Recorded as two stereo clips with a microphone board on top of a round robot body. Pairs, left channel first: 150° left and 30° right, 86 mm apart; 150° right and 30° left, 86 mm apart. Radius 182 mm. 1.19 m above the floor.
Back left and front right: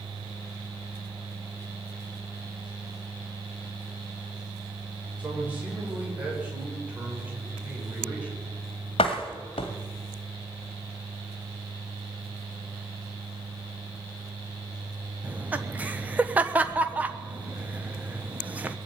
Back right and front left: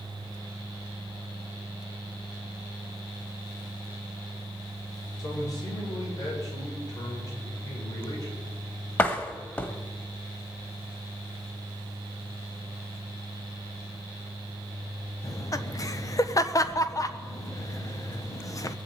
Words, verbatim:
Someone seemingly absolute terms in relation.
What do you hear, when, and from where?
5.2 s a man speaking: 105° right, 6.5 m
9.0 s a door slam: 140° left, 1.2 m
15.2 s laughter: 100° right, 1.4 m